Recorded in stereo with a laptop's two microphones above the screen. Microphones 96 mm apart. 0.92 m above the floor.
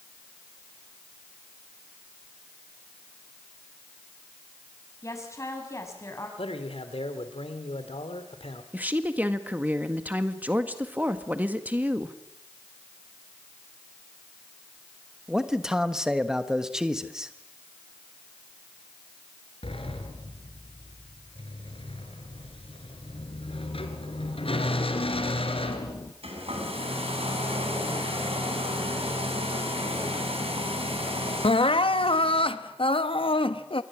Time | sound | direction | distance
5.0 | a woman speaking | 30° left (ahead or behind) | 7 m
6.4 | a man speaking | 85° left | 2.5 m
8.7 | a woman speaking | 15° right (ahead or behind) | 1.7 m
15.3 | a man speaking | 5° right (ahead or behind) | 1.1 m
19.6 | a sliding door | 75° left (ahead or behind) | 2.5 m
26.2 | a hair dryer | 85° right | 5 m
31.4 | crying | 65° left (ahead or behind) | 0.8 m